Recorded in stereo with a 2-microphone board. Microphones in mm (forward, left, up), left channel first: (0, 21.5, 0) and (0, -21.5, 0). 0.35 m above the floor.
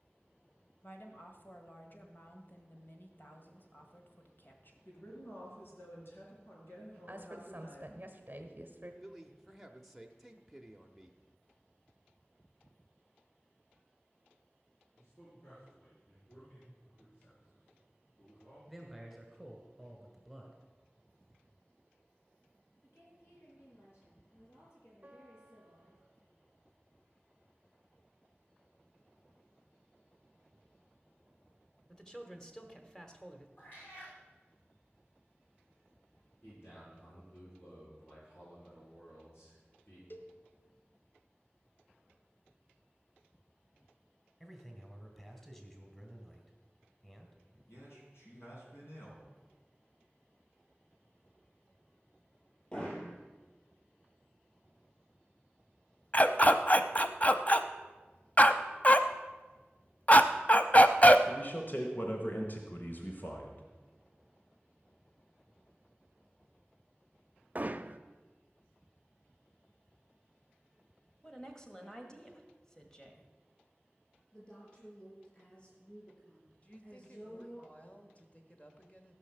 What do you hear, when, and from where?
0.8 s a woman speaking: 50° left (ahead or behind), 1.8 m
4.8 s a woman speaking: 60° left (ahead or behind), 4.5 m
7.1 s a woman speaking: 30° right (ahead or behind), 1.2 m
9.0 s a man speaking: 5° left (ahead or behind), 0.8 m
15.0 s a man speaking: 65° left (ahead or behind), 6 m
18.7 s a man speaking: centre (ahead or behind), 1.7 m
22.8 s a woman speaking: 75° left (ahead or behind), 5.5 m
25.0 s a piano: 30° right (ahead or behind), 1.5 m
31.9 s a man speaking: 20° left (ahead or behind), 1.4 m
33.6 s a cat meowing: 45° left (ahead or behind), 3 m
36.4 s a man speaking: 55° left (ahead or behind), 7.5 m
40.1 s a cowbell: 55° left (ahead or behind), 1.0 m
44.4 s a man speaking: 10° left (ahead or behind), 2 m
47.7 s a man speaking: 70° left (ahead or behind), 4.5 m
52.7 s hammering: 25° left (ahead or behind), 5.5 m
56.1 s a dog barking: 35° left (ahead or behind), 0.6 m
61.3 s a man speaking: 50° left (ahead or behind), 1.3 m
67.5 s hammering: 35° right (ahead or behind), 0.5 m
71.2 s a woman speaking: 15° left (ahead or behind), 1.8 m
74.3 s a woman speaking: 25° left (ahead or behind), 7 m
76.6 s a woman speaking: 35° left (ahead or behind), 1.3 m